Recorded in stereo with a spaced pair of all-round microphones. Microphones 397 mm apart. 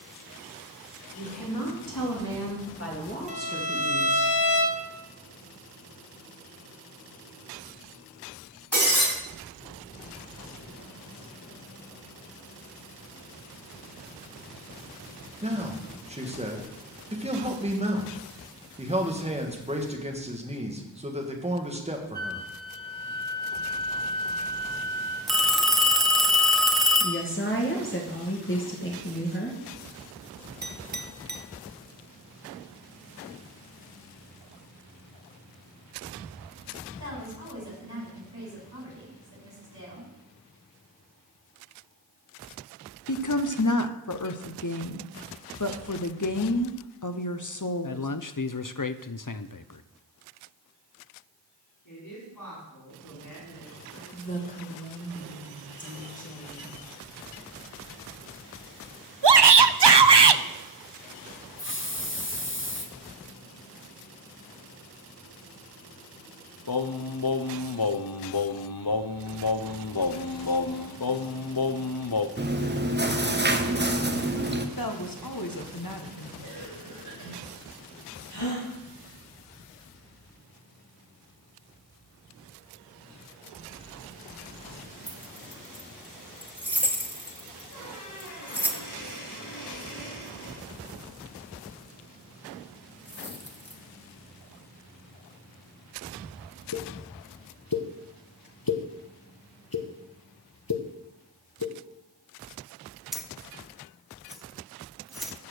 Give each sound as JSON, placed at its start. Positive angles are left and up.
{"t": 1.1, "sound": "a woman speaking", "side_deg": 65, "distance_m": 4.5}
{"t": 3.3, "sound": "a violin", "side_deg": 85, "distance_m": 1.0}
{"t": 8.7, "sound": "breaking glass", "side_deg": 80, "distance_m": 6.5}
{"t": 15.4, "sound": "a man speaking", "side_deg": -15, "distance_m": 1.5}
{"t": 22.1, "sound": "a flute", "side_deg": -65, "distance_m": 2.5}
{"t": 25.3, "sound": "a phone ringing", "side_deg": 0, "distance_m": 0.8}
{"t": 27.0, "sound": "a woman speaking", "side_deg": 30, "distance_m": 2.5}
{"t": 30.6, "sound": "a clink", "side_deg": -25, "distance_m": 0.8}
{"t": 37.0, "sound": "a woman speaking", "side_deg": -85, "distance_m": 6.0}
{"t": 43.1, "sound": "a woman speaking", "side_deg": 50, "distance_m": 0.8}
{"t": 47.8, "sound": "a man speaking", "side_deg": 50, "distance_m": 0.6}
{"t": 51.9, "sound": "a man speaking", "side_deg": 60, "distance_m": 4.0}
{"t": 54.1, "sound": "a woman speaking", "side_deg": 20, "distance_m": 1.9}
{"t": 59.2, "sound": "a shout", "side_deg": -85, "distance_m": 0.7}
{"t": 61.6, "sound": "a hiss", "side_deg": 30, "distance_m": 0.9}
{"t": 66.7, "sound": "singing", "side_deg": 60, "distance_m": 0.6}
{"t": 72.4, "sound": "chewing", "side_deg": -25, "distance_m": 0.7}
{"t": 74.8, "sound": "a woman speaking", "side_deg": 55, "distance_m": 1.2}
{"t": 76.4, "sound": "a cough", "side_deg": 80, "distance_m": 6.5}
{"t": 78.3, "sound": "a gasp", "side_deg": 75, "distance_m": 7.0}
{"t": 85.1, "sound": "keys jangling", "side_deg": -5, "distance_m": 1.0}
{"t": 87.7, "sound": "a squeak", "side_deg": 80, "distance_m": 5.5}
{"t": 93.0, "sound": "a dropped coin", "side_deg": 25, "distance_m": 1.2}
{"t": 96.7, "sound": "a pop", "side_deg": 60, "distance_m": 0.9}
{"t": 103.1, "sound": "keys jangling", "side_deg": 0, "distance_m": 0.6}